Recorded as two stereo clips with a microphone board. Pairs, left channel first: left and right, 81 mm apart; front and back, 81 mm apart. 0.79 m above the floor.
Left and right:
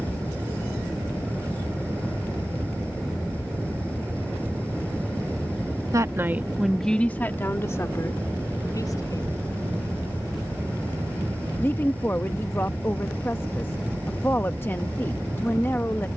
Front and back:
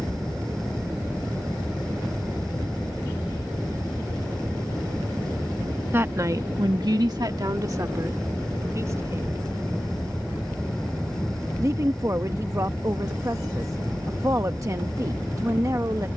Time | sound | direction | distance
5.9 | a woman speaking | 120° right | ?
11.6 | a woman speaking | 145° left | ?